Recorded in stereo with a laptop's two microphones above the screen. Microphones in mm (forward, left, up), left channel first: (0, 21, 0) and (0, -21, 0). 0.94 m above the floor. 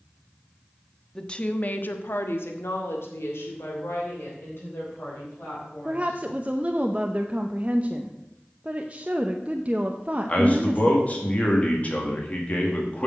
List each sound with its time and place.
1.1 s a woman speaking: 20° left (ahead or behind), 1.2 m; by 6.2 s 60° left (ahead or behind), 5.5 m
5.8 s a woman speaking: 35° right (ahead or behind), 0.6 m
10.3 s a man speaking: 35° left (ahead or behind), 2.0 m